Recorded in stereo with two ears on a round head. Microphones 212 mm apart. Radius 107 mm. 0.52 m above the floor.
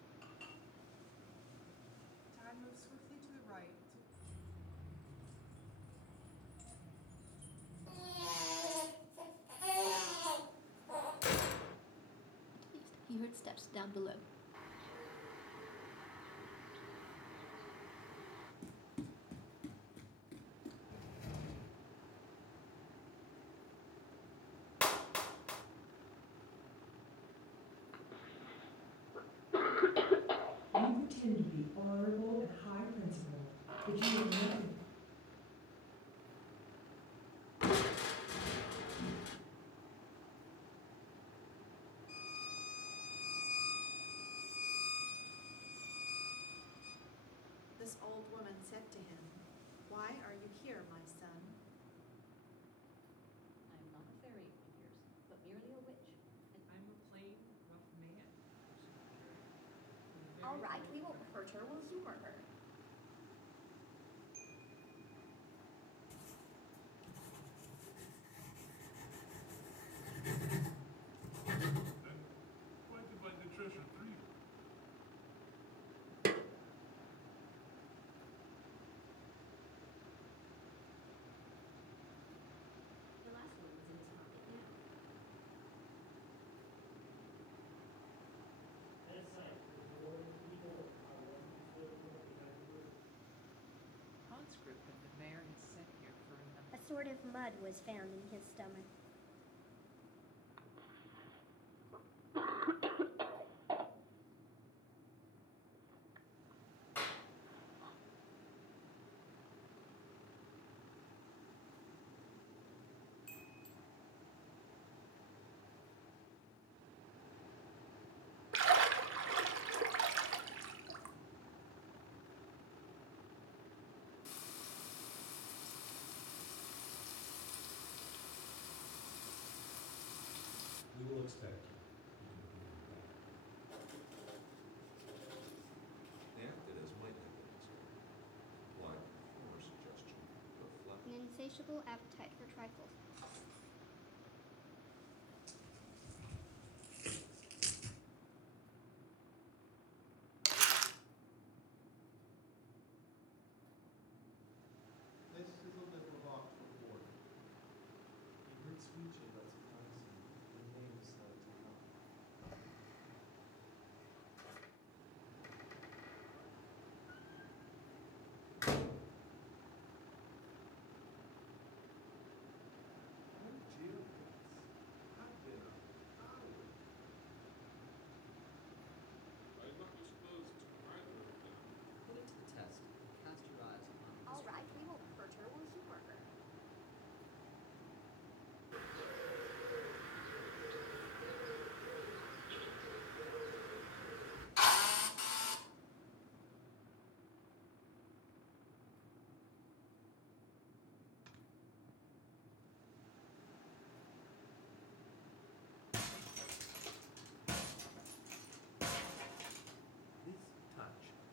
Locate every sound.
0.2 s dishes clattering: 5° left (ahead or behind), 7 m
2.3 s a woman speaking: centre (ahead or behind), 6 m
4.1 s keys jangling: centre (ahead or behind), 7.5 m
7.9 s a baby crying: 10° left (ahead or behind), 8.5 m
11.2 s a gunshot: 50° left (ahead or behind), 0.8 m
12.6 s a woman speaking: 20° left (ahead or behind), 1.0 m
14.5 s a bird: 5° right (ahead or behind), 1.7 m
18.6 s running footsteps: 20° right (ahead or behind), 1.7 m; by 20.8 s 50° left (ahead or behind), 3.5 m
20.9 s a cupboard door: 45° left (ahead or behind), 1.6 m
24.8 s a clap: 5° left (ahead or behind), 1.6 m
27.9 s a cough: 20° left (ahead or behind), 1.2 m
30.7 s a woman speaking: 35° left (ahead or behind), 7.5 m
33.7 s a squeak: 20° right (ahead or behind), 1.0 m
37.6 s crushing: 50° left (ahead or behind), 1.3 m
42.1 s a violin: 25° left (ahead or behind), 3.5 m
47.8 s a woman speaking: 55° left (ahead or behind), 1.6 m
53.7 s a woman speaking: 5° right (ahead or behind), 6.5 m
56.7 s a woman speaking: 65° right (ahead or behind), 3.5 m
60.4 s a woman speaking: 15° right (ahead or behind), 2.5 m
64.3 s a chime: 60° right (ahead or behind), 4 m
66.1 s writing: 45° left (ahead or behind), 2 m
72.0 s a man speaking: 75° right (ahead or behind), 4.5 m
76.2 s a snare drum: 45° right (ahead or behind), 0.8 m
83.2 s a woman speaking: 65° right (ahead or behind), 2 m
89.0 s a man speaking: 25° left (ahead or behind), 8.5 m
94.3 s a woman speaking: 10° right (ahead or behind), 0.9 m
96.7 s a woman speaking: 5° right (ahead or behind), 0.8 m
100.6 s a cough: 20° right (ahead or behind), 0.8 m
107.0 s a clap: 10° left (ahead or behind), 6 m
113.3 s a chime: centre (ahead or behind), 1.4 m
118.5 s a splash: 60° right (ahead or behind), 1.0 m
124.2 s frying: 90° left, 0.8 m
130.9 s a man speaking: 25° left (ahead or behind), 4.5 m
133.7 s writing: 5° right (ahead or behind), 7 m
136.3 s a man speaking: 45° right (ahead or behind), 3 m
141.1 s a woman speaking: 5° right (ahead or behind), 0.7 m
143.1 s a drawer: 50° right (ahead or behind), 2.5 m
145.5 s tearing paper: 45° right (ahead or behind), 3.5 m
150.4 s crumpling: 70° right (ahead or behind), 0.9 m
155.3 s a man speaking: 50° left (ahead or behind), 6.5 m
158.5 s a man speaking: 20° right (ahead or behind), 5 m
162.4 s a door slam: 15° left (ahead or behind), 2 m
173.3 s a man speaking: 75° right (ahead or behind), 6 m
179.6 s a man speaking: 40° left (ahead or behind), 2.5 m
182.1 s a man speaking: 70° left (ahead or behind), 2.5 m
184.3 s a woman speaking: 15° right (ahead or behind), 1.1 m
188.7 s a bird: 75° right (ahead or behind), 2.5 m
194.6 s a drill: 55° left (ahead or behind), 3 m
201.3 s snoring: 65° right (ahead or behind), 1.9 m
205.9 s breaking glass: 10° right (ahead or behind), 2.5 m
210.2 s a man speaking: 55° left (ahead or behind), 1.2 m